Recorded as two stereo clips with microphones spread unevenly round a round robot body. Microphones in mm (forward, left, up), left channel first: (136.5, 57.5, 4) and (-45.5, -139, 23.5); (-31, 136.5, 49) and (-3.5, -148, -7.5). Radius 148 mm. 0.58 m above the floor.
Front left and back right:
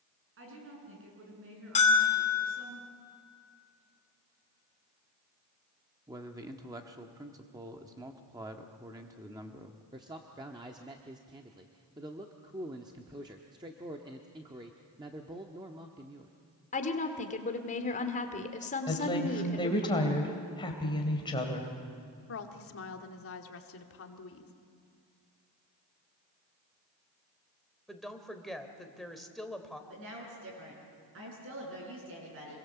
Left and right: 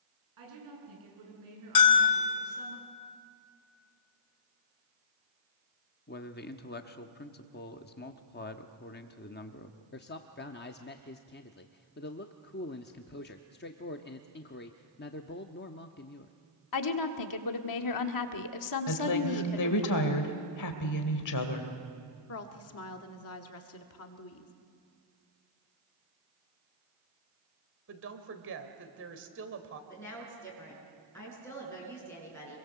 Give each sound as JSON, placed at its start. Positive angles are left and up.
{"t": 0.4, "sound": "a woman speaking", "azimuth_deg": -90, "distance_m": 8.5}
{"t": 1.8, "sound": "a bell", "azimuth_deg": 105, "distance_m": 2.0}
{"t": 6.1, "sound": "a man speaking", "azimuth_deg": 150, "distance_m": 1.3}
{"t": 9.9, "sound": "a man speaking", "azimuth_deg": 150, "distance_m": 0.9}
{"t": 16.7, "sound": "a woman speaking", "azimuth_deg": 105, "distance_m": 1.6}
{"t": 18.9, "sound": "a woman speaking", "azimuth_deg": 120, "distance_m": 2.5}
{"t": 22.3, "sound": "a woman speaking", "azimuth_deg": 55, "distance_m": 1.8}
{"t": 27.9, "sound": "a woman speaking", "azimuth_deg": -40, "distance_m": 2.5}
{"t": 29.9, "sound": "a woman speaking", "azimuth_deg": 175, "distance_m": 7.0}